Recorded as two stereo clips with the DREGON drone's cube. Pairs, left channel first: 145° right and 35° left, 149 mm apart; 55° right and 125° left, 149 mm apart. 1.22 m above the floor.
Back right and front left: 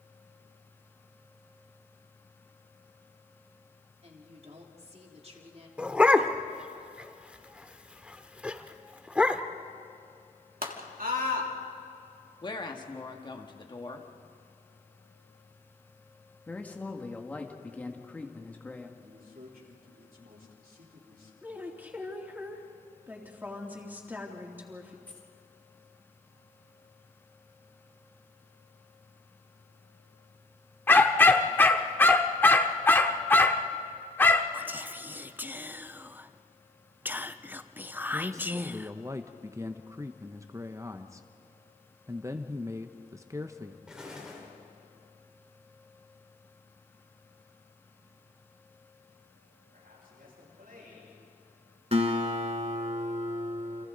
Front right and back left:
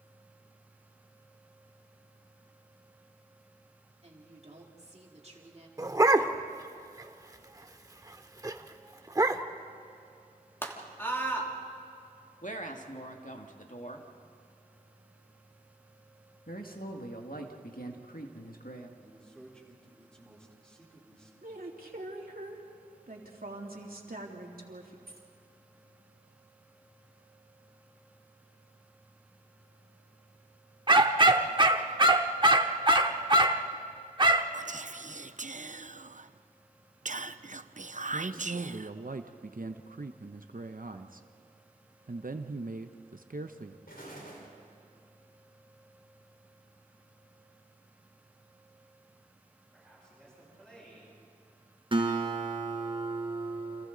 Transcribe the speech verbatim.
And you don't see the tree now? Where? asked Nora, going to the door. Very slowly, a light began to creep in his grave. In the search into its most secret recesses. May I carry her? begged Phronsie, staggering to her feet. Whatever you do, don't look behind you. Very slowly, a light began to creep in his gray eyes. And then he made the scarcely.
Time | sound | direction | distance
4.0 | a woman speaking | 80° left | 2.5 m
5.8 | a dog barking | 105° left | 0.9 m
10.6 | a scream | 20° left | 3 m
12.4 | a woman speaking | 85° right | 1.9 m
16.5 | a man speaking | 65° right | 1.9 m
19.0 | a man speaking | 30° left | 4 m
21.4 | a woman speaking | 115° left | 3 m
25.1 | keys jangling | 135° left | 2.5 m
30.9 | a dog barking | 150° left | 0.9 m
34.5 | whispering | 110° left | 0.8 m
38.1 | a man speaking | 105° left | 0.8 m
43.9 | an explosion | 50° right | 4.5 m
49.7 | a man speaking | 30° left | 10 m
51.9 | a guitar | 75° left | 2.5 m